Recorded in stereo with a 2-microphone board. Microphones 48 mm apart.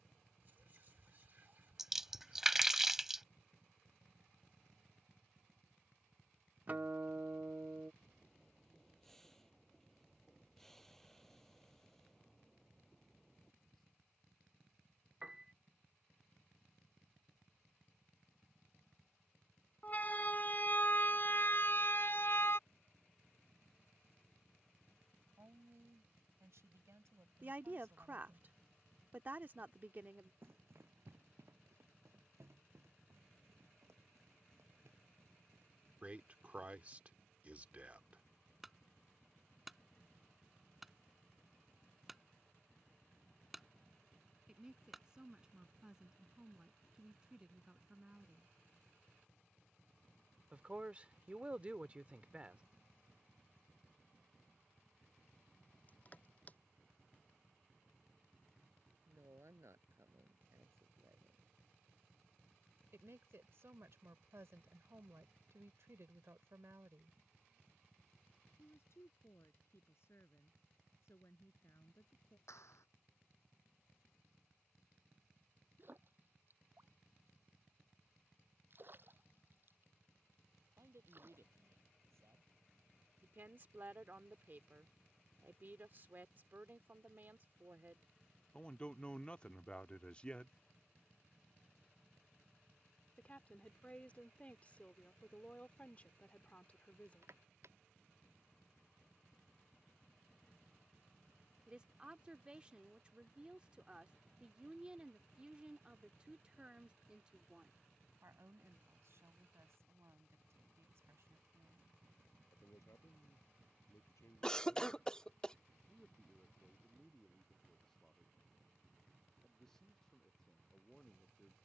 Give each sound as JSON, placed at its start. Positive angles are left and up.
{"t": 0.4, "sound": "whispering", "side_deg": -40}
{"t": 1.8, "sound": "a splash", "side_deg": -15}
{"t": 6.7, "sound": "a guitar", "side_deg": -35}
{"t": 8.0, "sound": "breathing", "side_deg": 10}
{"t": 13.6, "sound": "whispering", "side_deg": 10}
{"t": 15.2, "sound": "a piano", "side_deg": -15}
{"t": 19.8, "sound": "a siren", "side_deg": 30}
{"t": 25.4, "sound": "a woman speaking", "side_deg": -70}
{"t": 27.4, "sound": "a woman speaking", "side_deg": -35}
{"t": 30.4, "sound": "running footsteps", "side_deg": -55}
{"t": 36.0, "sound": "a man speaking", "side_deg": -25}
{"t": 38.6, "sound": "a clunk", "side_deg": -10}
{"t": 44.5, "sound": "a woman speaking", "side_deg": -15}
{"t": 50.5, "sound": "a man speaking", "side_deg": -25}
{"t": 55.9, "sound": "crushing", "side_deg": 35}
{"t": 59.1, "sound": "a woman speaking", "side_deg": -80}
{"t": 62.9, "sound": "a woman speaking", "side_deg": -65}
{"t": 68.6, "sound": "a woman speaking", "side_deg": 60}
{"t": 72.5, "sound": "a clap", "side_deg": 75}
{"t": 75.8, "sound": "a splash", "side_deg": -45}
{"t": 80.8, "sound": "a man speaking", "side_deg": -70}
{"t": 83.2, "sound": "a woman speaking", "side_deg": -40}
{"t": 88.5, "sound": "a man speaking", "side_deg": 25}
{"t": 93.2, "sound": "a woman speaking", "side_deg": 35}
{"t": 97.0, "sound": "crushing", "side_deg": -60}
{"t": 101.7, "sound": "a woman speaking", "side_deg": -20}
{"t": 108.2, "sound": "a woman speaking", "side_deg": -65}
{"t": 112.5, "sound": "a man speaking", "side_deg": 80}
{"t": 114.4, "sound": "a cough", "side_deg": 20}
{"t": 115.9, "sound": "a man speaking", "side_deg": 10}